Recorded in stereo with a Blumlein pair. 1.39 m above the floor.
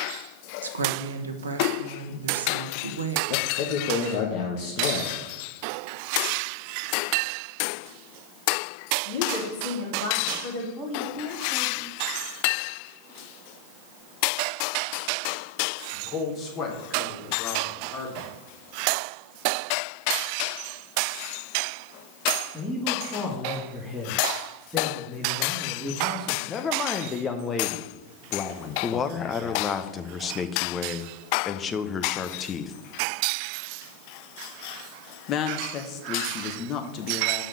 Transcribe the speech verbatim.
Squaring your breath in a soft way. Everything are down still. You didn't see him live for the movie dancing. Cold sweat comes to the brow of the heart. When you go strong like your head, think that maybe that will be a Never mind the young lady. The water adder laughed in her snaky way and showed her sharp teeth. Manifestly, she was not to be allowed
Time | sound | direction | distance
0.6 | a woman speaking | 70° right | 1.2 m
3.3 | a man speaking | 45° left | 1.6 m
9.1 | a woman speaking | 60° left | 3 m
10.8 | a woman speaking | 25° right | 2 m
15.9 | a man speaking | 35° left | 3 m
22.5 | a man speaking | 5° right | 3 m
26.5 | a man speaking | 25° left | 0.9 m
28.8 | a man speaking | 20° left | 0.9 m
35.3 | a woman speaking | 30° left | 1.4 m